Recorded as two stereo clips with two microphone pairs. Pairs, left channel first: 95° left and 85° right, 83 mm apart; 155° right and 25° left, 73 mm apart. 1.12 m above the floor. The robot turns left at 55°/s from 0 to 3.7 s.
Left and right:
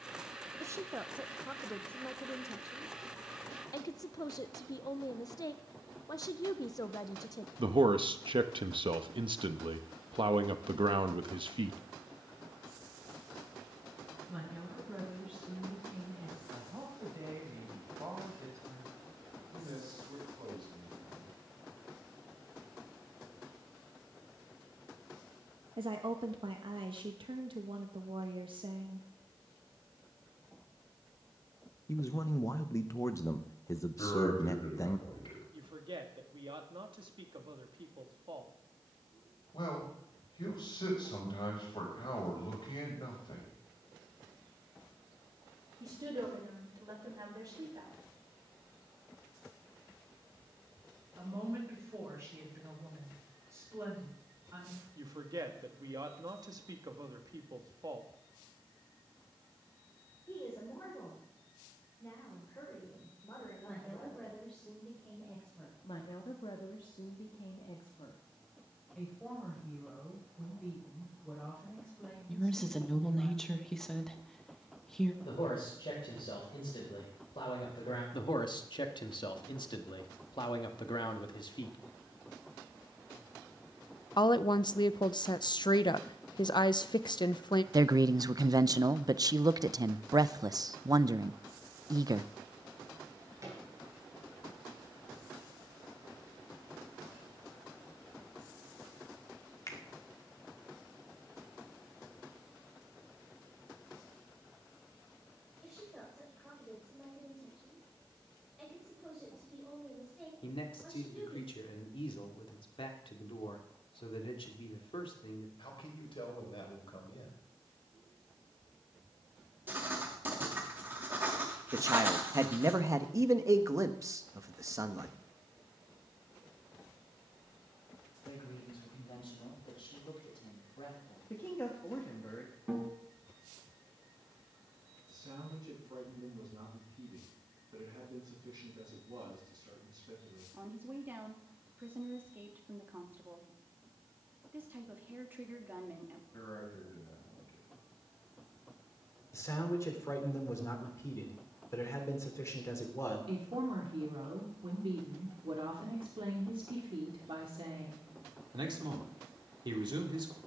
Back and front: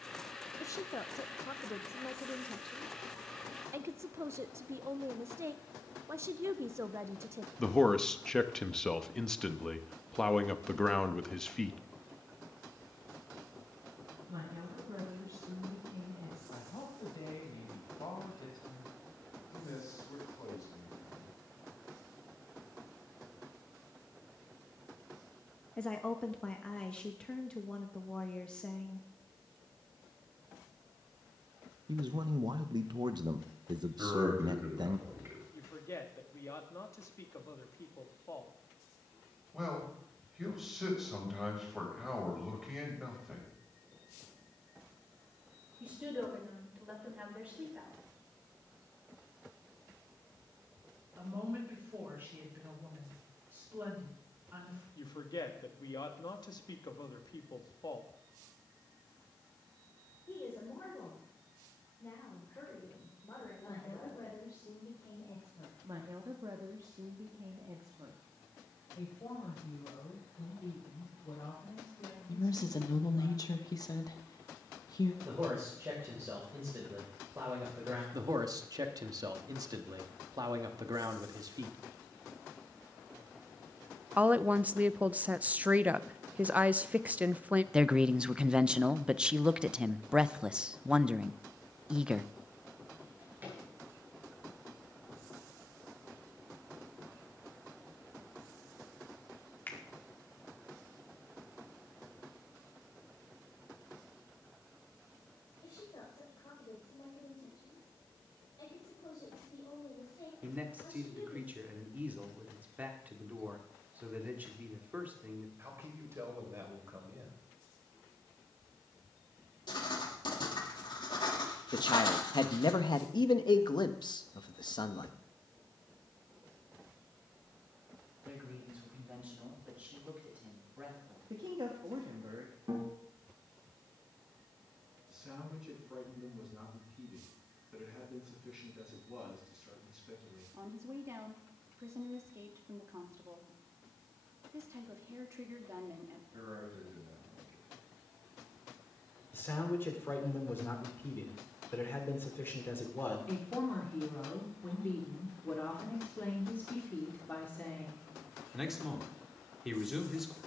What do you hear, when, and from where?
0.6 s a woman speaking: 125° right, 0.9 m; by 7.5 s 65° left, 0.9 m
7.6 s a man speaking: 70° right, 1.0 m
14.3 s a woman speaking: 5° right, 8.5 m
16.5 s a man speaking: 140° right, 5 m
19.5 s a man speaking: 110° right, 6.5 m
25.8 s a woman speaking: 75° right, 1.4 m
31.9 s a man speaking: 40° left, 0.8 m
34.0 s a man speaking: 80° left, 7 m
35.5 s a woman speaking: 105° right, 2 m
39.5 s a man speaking: 115° left, 6 m
45.8 s a woman speaking: 45° right, 9 m
51.2 s a woman speaking: 30° right, 9.5 m
55.0 s a woman speaking: 125° right, 1.8 m
60.3 s a woman speaking: 150° left, 4.5 m
63.6 s a woman speaking: 175° left, 4.5 m
65.8 s a woman speaking: 70° left, 1.5 m
69.0 s a woman speaking: 175° left, 4 m
72.3 s a woman speaking: straight behind, 1.4 m
75.2 s a man speaking: 90° left, 5.5 m
78.1 s a man speaking: 65° left, 1.5 m
84.2 s a woman speaking: 95° left, 0.6 m
87.7 s a man speaking: 45° right, 0.5 m
93.0 s a drawer: 35° right, 7 m
99.7 s a finger snap: 145° left, 2 m
105.6 s a woman speaking: 175° right, 5 m
110.4 s a man speaking: 95° left, 2.5 m
115.6 s a man speaking: 85° left, 4.5 m
119.7 s writing: 150° right, 2.5 m
121.7 s a man speaking: 135° right, 1.1 m
128.2 s a man speaking: 100° left, 8 m
131.3 s a man speaking: 30° left, 2.5 m
132.7 s a guitar: 5° right, 7.5 m
135.1 s a man speaking: 55° right, 9 m
140.5 s a woman speaking: 20° right, 2.5 m
146.3 s a man speaking: 45° left, 6 m
149.3 s a man speaking: 150° left, 3 m
153.3 s a woman speaking: 85° right, 2.5 m
158.5 s a man speaking: 55° right, 2.5 m